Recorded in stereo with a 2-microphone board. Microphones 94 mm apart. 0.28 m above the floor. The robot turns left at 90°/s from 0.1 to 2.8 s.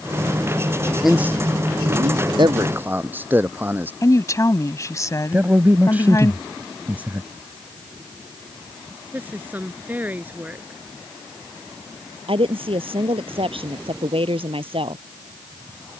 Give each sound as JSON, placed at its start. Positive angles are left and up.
{"t": 1.0, "sound": "a man speaking", "azimuth_deg": 0}
{"t": 4.0, "sound": "a woman speaking", "side_deg": 35}
{"t": 5.3, "sound": "a man speaking", "side_deg": -20}
{"t": 9.1, "sound": "a woman speaking", "side_deg": -20}
{"t": 12.3, "sound": "a woman speaking", "side_deg": -80}